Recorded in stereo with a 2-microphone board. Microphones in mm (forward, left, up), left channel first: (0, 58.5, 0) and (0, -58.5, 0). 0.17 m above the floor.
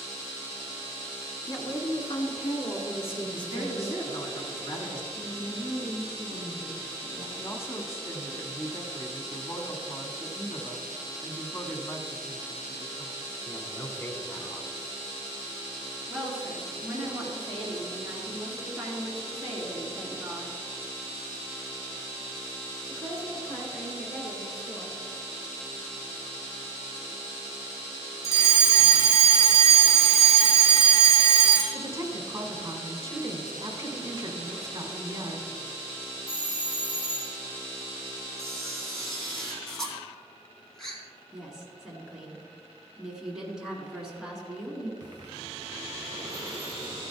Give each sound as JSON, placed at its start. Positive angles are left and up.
{"t": 1.5, "sound": "a woman speaking", "side_deg": 30, "distance_m": 1.2}
{"t": 3.3, "sound": "a woman speaking", "side_deg": 45, "distance_m": 1.6}
{"t": 5.2, "sound": "a woman speaking", "side_deg": 60, "distance_m": 3.5}
{"t": 7.4, "sound": "a woman speaking", "side_deg": 25, "distance_m": 1.0}
{"t": 13.5, "sound": "a man speaking", "side_deg": 25, "distance_m": 1.2}
{"t": 16.1, "sound": "a woman speaking", "side_deg": -5, "distance_m": 2.5}
{"t": 22.9, "sound": "a woman speaking", "side_deg": 40, "distance_m": 1.9}
{"t": 28.2, "sound": "a fire alarm", "side_deg": 30, "distance_m": 2.5}
{"t": 31.7, "sound": "a woman speaking", "side_deg": -25, "distance_m": 1.1}
{"t": 36.3, "sound": "a doorbell", "side_deg": 20, "distance_m": 1.6}
{"t": 38.4, "sound": "a camera shutter", "side_deg": 5, "distance_m": 2.0}
{"t": 41.3, "sound": "a woman speaking", "side_deg": -5, "distance_m": 2.5}
{"t": 45.0, "sound": "breathing", "side_deg": -40, "distance_m": 1.8}